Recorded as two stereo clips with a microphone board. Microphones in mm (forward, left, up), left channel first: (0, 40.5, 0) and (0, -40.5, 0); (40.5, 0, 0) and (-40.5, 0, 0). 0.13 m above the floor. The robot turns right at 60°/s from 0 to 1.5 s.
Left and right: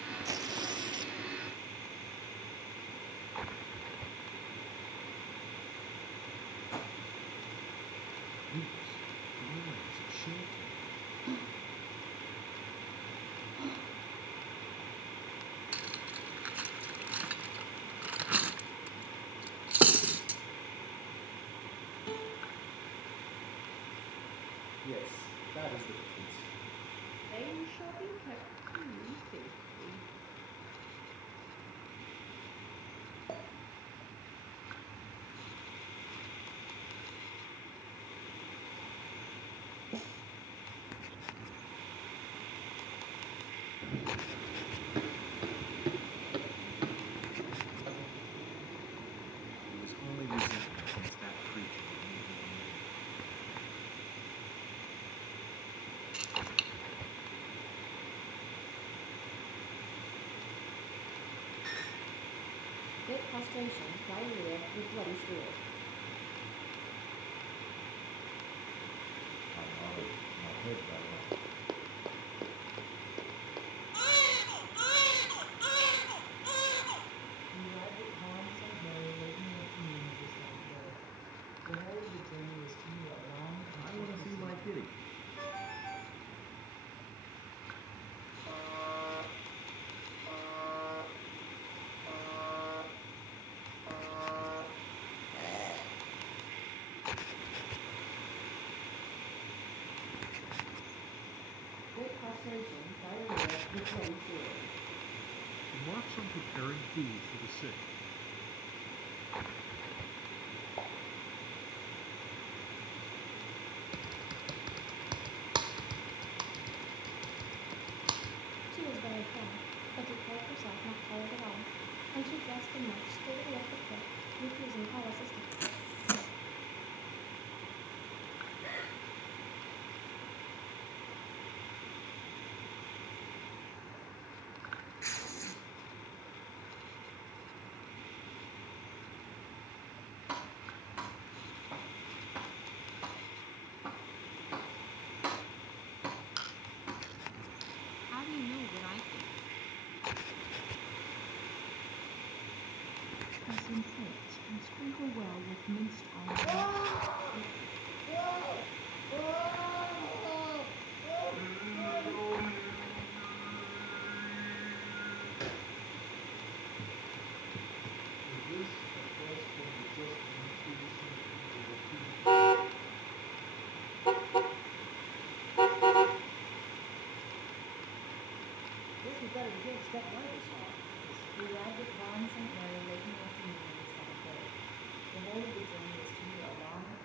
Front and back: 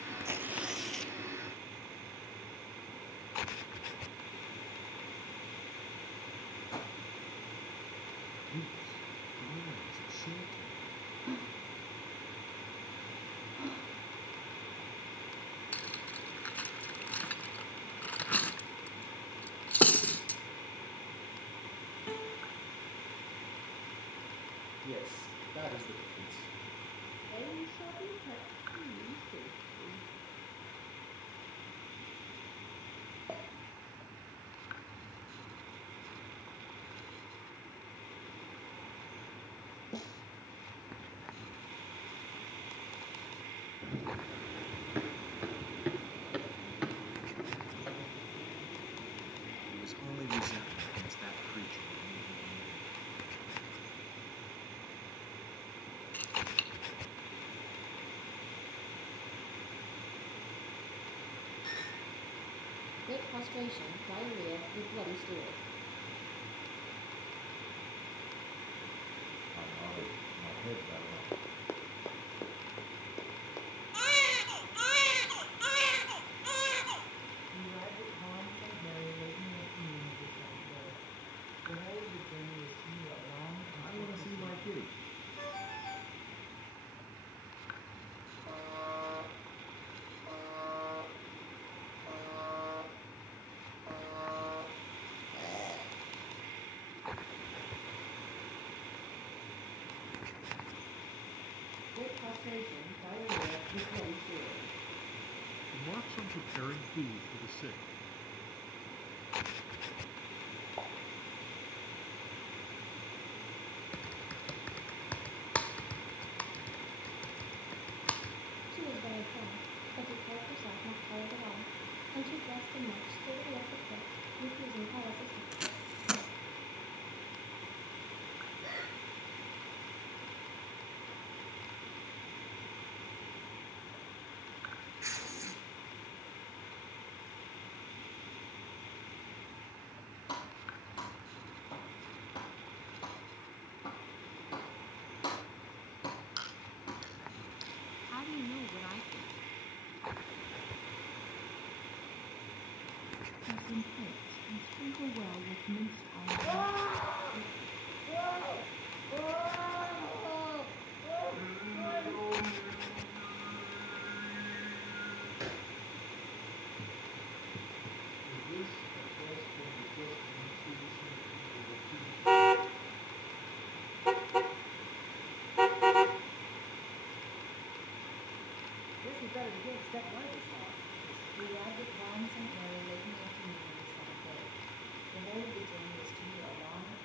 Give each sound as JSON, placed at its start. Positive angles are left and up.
{"t": 0.2, "sound": "tearing paper", "azimuth_deg": -130, "distance_m": 0.9}
{"t": 6.7, "sound": "a whoosh", "azimuth_deg": 40, "distance_m": 1.7}
{"t": 8.5, "sound": "a man speaking", "azimuth_deg": -15, "distance_m": 2.5}
{"t": 11.2, "sound": "a gasp", "azimuth_deg": -115, "distance_m": 5.5}
{"t": 15.7, "sound": "cutlery clinking", "azimuth_deg": -45, "distance_m": 0.7}
{"t": 22.1, "sound": "a guitar", "azimuth_deg": 65, "distance_m": 2.5}
{"t": 24.8, "sound": "a man speaking", "azimuth_deg": 160, "distance_m": 5.5}
{"t": 27.3, "sound": "a woman speaking", "azimuth_deg": 10, "distance_m": 3.0}
{"t": 33.3, "sound": "a clink", "azimuth_deg": 105, "distance_m": 3.5}
{"t": 39.9, "sound": "a snare drum", "azimuth_deg": -35, "distance_m": 1.2}
{"t": 43.8, "sound": "running footsteps", "azimuth_deg": -130, "distance_m": 3.5}
{"t": 49.7, "sound": "a man speaking", "azimuth_deg": 105, "distance_m": 1.7}
{"t": 56.1, "sound": "keys jangling", "azimuth_deg": -30, "distance_m": 1.0}
{"t": 61.6, "sound": "a clink", "azimuth_deg": 10, "distance_m": 8.5}
{"t": 63.1, "sound": "a woman speaking", "azimuth_deg": 155, "distance_m": 4.5}
{"t": 69.5, "sound": "a man speaking", "azimuth_deg": 140, "distance_m": 4.0}
{"t": 71.3, "sound": "running footsteps", "azimuth_deg": -65, "distance_m": 0.9}
{"t": 73.9, "sound": "a baby crying", "azimuth_deg": 80, "distance_m": 2.0}
{"t": 77.5, "sound": "a woman speaking", "azimuth_deg": 65, "distance_m": 7.0}
{"t": 83.8, "sound": "a man speaking", "azimuth_deg": 25, "distance_m": 2.0}
{"t": 85.4, "sound": "a ringtone", "azimuth_deg": 25, "distance_m": 9.0}
{"t": 88.5, "sound": "a buzzer", "azimuth_deg": -145, "distance_m": 9.0}
{"t": 95.3, "sound": "a squeak", "azimuth_deg": 30, "distance_m": 4.0}
{"t": 101.9, "sound": "a woman speaking", "azimuth_deg": 150, "distance_m": 5.0}
{"t": 105.7, "sound": "a man speaking", "azimuth_deg": 45, "distance_m": 1.2}
{"t": 110.8, "sound": "a pop", "azimuth_deg": 80, "distance_m": 4.5}
{"t": 113.9, "sound": "typing on a keyboard", "azimuth_deg": -75, "distance_m": 1.2}
{"t": 118.7, "sound": "a woman speaking", "azimuth_deg": -175, "distance_m": 5.0}
{"t": 125.5, "sound": "tape being pulled", "azimuth_deg": 110, "distance_m": 1.7}
{"t": 128.6, "sound": "breathing", "azimuth_deg": 150, "distance_m": 3.5}
{"t": 135.0, "sound": "tearing paper", "azimuth_deg": 135, "distance_m": 2.5}
{"t": 140.3, "sound": "tapping", "azimuth_deg": -15, "distance_m": 5.0}
{"t": 146.4, "sound": "a crack", "azimuth_deg": -165, "distance_m": 6.5}
{"t": 148.1, "sound": "a woman speaking", "azimuth_deg": -20, "distance_m": 1.1}
{"t": 153.5, "sound": "a woman speaking", "azimuth_deg": 30, "distance_m": 1.4}
{"t": 156.4, "sound": "a scream", "azimuth_deg": 70, "distance_m": 7.0}
{"t": 161.3, "sound": "singing", "azimuth_deg": -145, "distance_m": 8.5}
{"t": 165.4, "sound": "a thud", "azimuth_deg": 135, "distance_m": 7.0}
{"t": 166.8, "sound": "footsteps", "azimuth_deg": -160, "distance_m": 3.5}
{"t": 168.3, "sound": "a man speaking", "azimuth_deg": -5, "distance_m": 7.0}
{"t": 172.2, "sound": "a car horn", "azimuth_deg": 95, "distance_m": 2.0}
{"t": 179.0, "sound": "a man speaking", "azimuth_deg": -125, "distance_m": 5.5}
{"t": 181.4, "sound": "a woman speaking", "azimuth_deg": 160, "distance_m": 6.0}